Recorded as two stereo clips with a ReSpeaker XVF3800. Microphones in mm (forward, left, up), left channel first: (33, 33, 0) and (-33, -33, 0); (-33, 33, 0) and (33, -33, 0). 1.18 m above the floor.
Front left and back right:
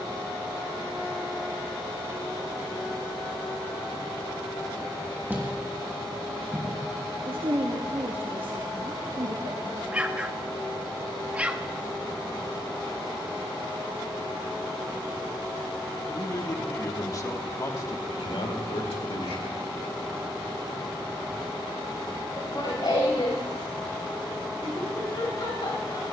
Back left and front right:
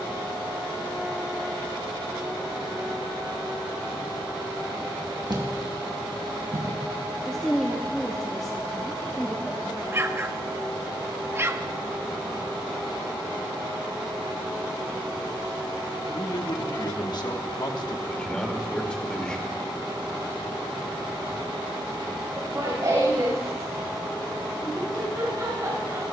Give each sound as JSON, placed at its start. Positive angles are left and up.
{"t": 5.3, "sound": "footsteps", "azimuth_deg": -70, "distance_m": 2.5}
{"t": 7.2, "sound": "a woman speaking", "azimuth_deg": -140, "distance_m": 1.0}
{"t": 9.9, "sound": "an explosion", "azimuth_deg": -70, "distance_m": 0.5}
{"t": 16.1, "sound": "a man speaking", "azimuth_deg": 100, "distance_m": 1.2}
{"t": 18.1, "sound": "a man speaking", "azimuth_deg": 55, "distance_m": 2.0}
{"t": 22.4, "sound": "laughter", "azimuth_deg": 5, "distance_m": 5.0}